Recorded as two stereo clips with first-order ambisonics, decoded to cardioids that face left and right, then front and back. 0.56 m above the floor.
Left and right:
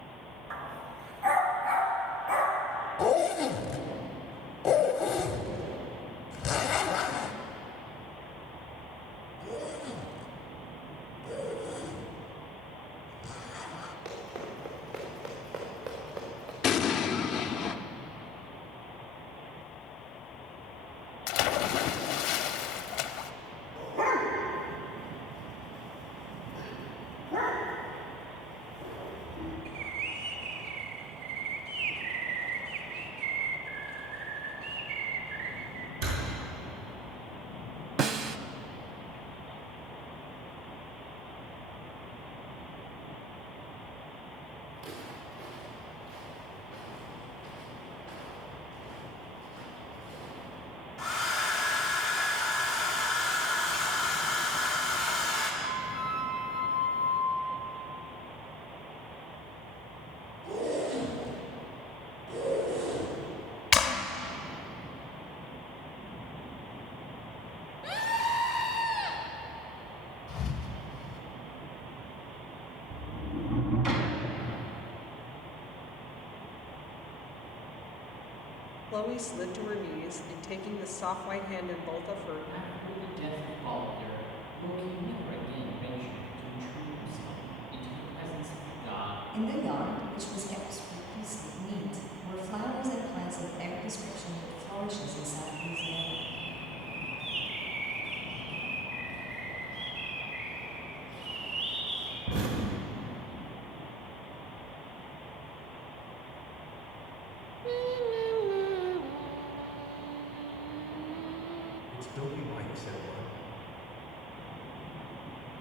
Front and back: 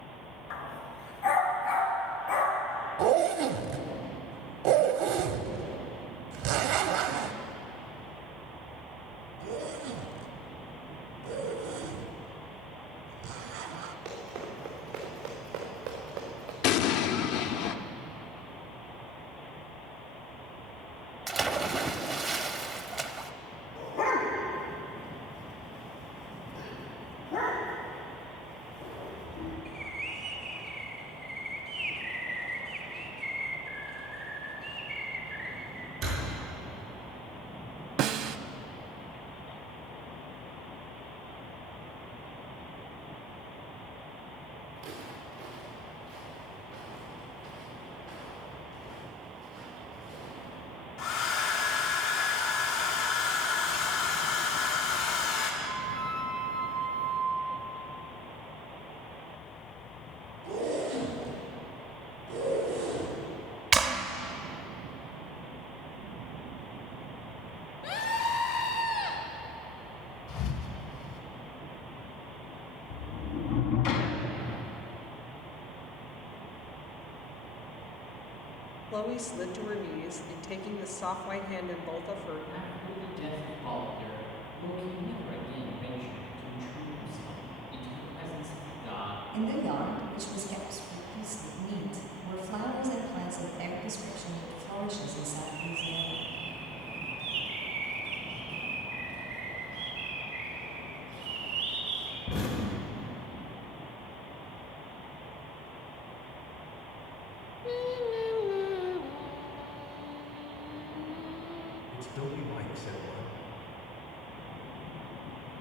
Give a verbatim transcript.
Chloe slid to her knees and, taking the soft white hand in both of her, after the death of Balder, Loki never again ventured to intrude himself into the presence of the god. In the yard, which was kept scrupulously neat, were flowers and plants of every description that flourishes in South Louisiana. Don't be Mike, said one.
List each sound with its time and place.
0.5 s a dog barking: 30° right, 1.6 m; by 2.6 s 40° right, 3 m
3.0 s a zipper: 150° left, 0.6 m
9.4 s a zipper: 175° left, 1.0 m
14.1 s running footsteps: 125° right, 4 m; by 16.5 s 145° right, 3.5 m
16.6 s an explosion: 25° left, 0.5 m
21.3 s a splash: 100° left, 0.6 m
23.8 s a dog barking: 35° right, 6 m
29.6 s a bird: 95° right, 1.9 m
36.0 s a door slam: 110° right, 5.5 m
38.0 s a snare drum: 145° right, 0.5 m
44.8 s footsteps: 135° right, 3.5 m; by 50.6 s 95° right, 9.5 m
51.0 s a hair dryer: 5° right, 1.9 m
55.6 s a flute: 110° right, 4.5 m
60.4 s a zipper: 135° right, 4 m
63.7 s a clap: 125° left, 0.7 m
67.8 s a scream: 10° right, 3 m
70.3 s a thud: 25° left, 1.6 m
72.9 s a sliding door: 20° right, 1.4 m
78.9 s a woman speaking: 45° left, 1.0 m
82.5 s a man speaking: 65° right, 4.5 m
89.3 s a woman speaking: 150° right, 3.5 m
95.5 s a bird: 145° right, 4 m
102.3 s an explosion: 60° right, 1.9 m
107.6 s singing: 60° right, 0.6 m
111.9 s a man speaking: 5° left, 3 m